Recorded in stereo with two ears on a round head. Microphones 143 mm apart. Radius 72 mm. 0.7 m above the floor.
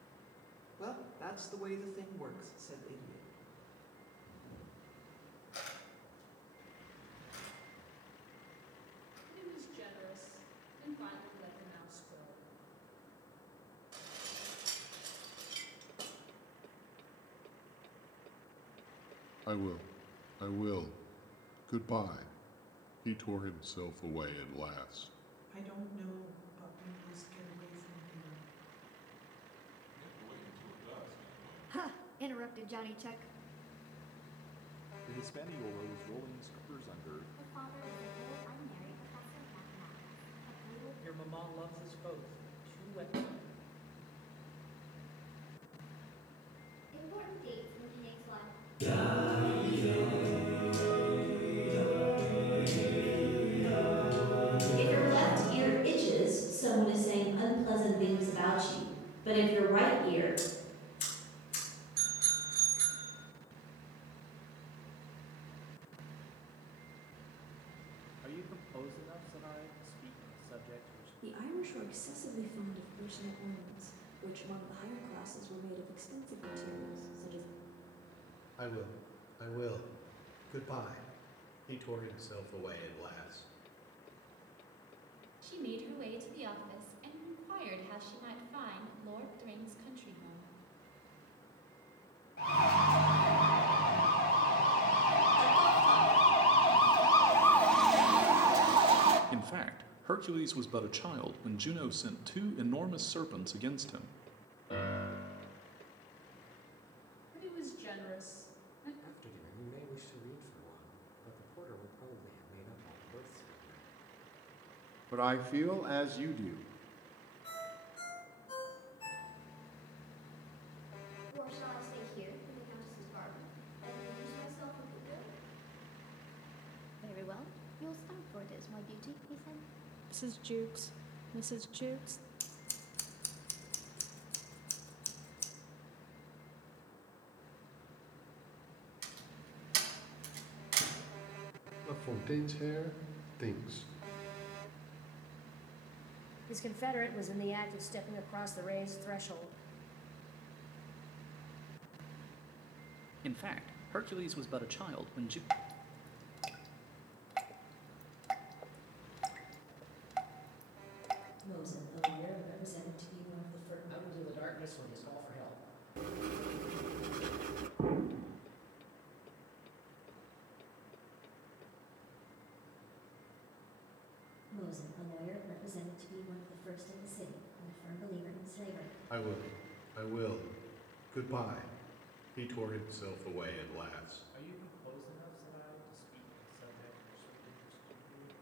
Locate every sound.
0.8 s a woman speaking: 25° left (ahead or behind), 2.5 m; by 3.2 s 30° right (ahead or behind), 3 m
4.3 s a camera shutter: 85° left, 6.5 m
9.3 s a woman speaking: 55° right (ahead or behind), 3 m
13.9 s dishes clattering: 30° right (ahead or behind), 2.5 m
19.5 s a man speaking: 25° left (ahead or behind), 0.5 m
25.5 s a woman speaking: 5° right (ahead or behind), 6.5 m
30.0 s a man speaking: 35° right (ahead or behind), 6 m
31.7 s a woman speaking: 10° right (ahead or behind), 1.1 m
35.1 s a man speaking: 15° left (ahead or behind), 1.0 m
37.4 s a woman speaking: 15° left (ahead or behind), 5 m
41.0 s a woman speaking: 5° left (ahead or behind), 3 m
43.1 s a snare drum: 70° right (ahead or behind), 3 m
46.9 s a woman speaking: 50° left (ahead or behind), 6.5 m
48.8 s singing: 40° left (ahead or behind), 8.5 m
54.8 s a woman speaking: 45° left (ahead or behind), 9.5 m
60.4 s ticking: 55° left (ahead or behind), 8.5 m
62.0 s a bicycle bell: 70° right (ahead or behind), 4.5 m
68.2 s a man speaking: 15° right (ahead or behind), 1.3 m
71.2 s a woman speaking: 50° right (ahead or behind), 2.5 m
76.4 s a guitar: 10° right (ahead or behind), 6 m
78.6 s a man speaking: 20° left (ahead or behind), 2.5 m
85.4 s a woman speaking: 60° right (ahead or behind), 4 m
92.4 s a siren: 65° left (ahead or behind), 5.5 m; by 99.2 s 40° right (ahead or behind), 1.8 m
99.3 s a man speaking: 25° right (ahead or behind), 1.0 m
104.7 s a piano: 35° left (ahead or behind), 8.5 m
107.3 s a woman speaking: 15° left (ahead or behind), 4 m
109.0 s a man speaking: 20° left (ahead or behind), 2.5 m
115.1 s a man speaking: 15° right (ahead or behind), 1.1 m
117.4 s a ringtone: 35° left (ahead or behind), 4 m
121.3 s a woman speaking: 75° left (ahead or behind), 7 m
127.0 s a woman speaking: 10° left (ahead or behind), 1.3 m
130.1 s a woman speaking: 35° right (ahead or behind), 0.6 m
132.4 s scissors: 15° left (ahead or behind), 0.9 m
139.0 s a door slam: 80° right, 4 m
141.8 s a man speaking: 10° left (ahead or behind), 1.8 m
146.5 s a woman speaking: 20° left (ahead or behind), 1.1 m
153.2 s a man speaking: 10° right (ahead or behind), 0.8 m
155.5 s dripping: 5° right (ahead or behind), 1.0 m
161.4 s a woman speaking: 45° left (ahead or behind), 9 m
163.9 s a man speaking: 50° left (ahead or behind), 3.5 m
166.0 s writing: 55° right (ahead or behind), 0.7 m
167.8 s an explosion: 40° right (ahead or behind), 0.5 m
174.5 s a woman speaking: 20° left (ahead or behind), 5 m
179.1 s a man speaking: 15° left (ahead or behind), 2.5 m
184.3 s a man speaking: 60° left (ahead or behind), 3.5 m